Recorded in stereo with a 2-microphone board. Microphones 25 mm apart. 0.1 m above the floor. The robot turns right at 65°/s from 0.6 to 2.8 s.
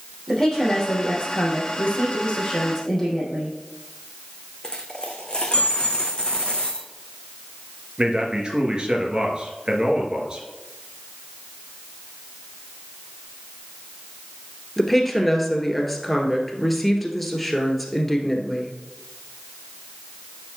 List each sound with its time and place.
0.3 s a woman speaking: 20° left, 4 m; by 3.6 s 165° left, 4 m
4.6 s a dropped coin: 35° left (ahead or behind), 0.9 m
8.0 s a man speaking: 35° right (ahead or behind), 1.7 m
14.8 s a woman speaking: 5° left (ahead or behind), 1.5 m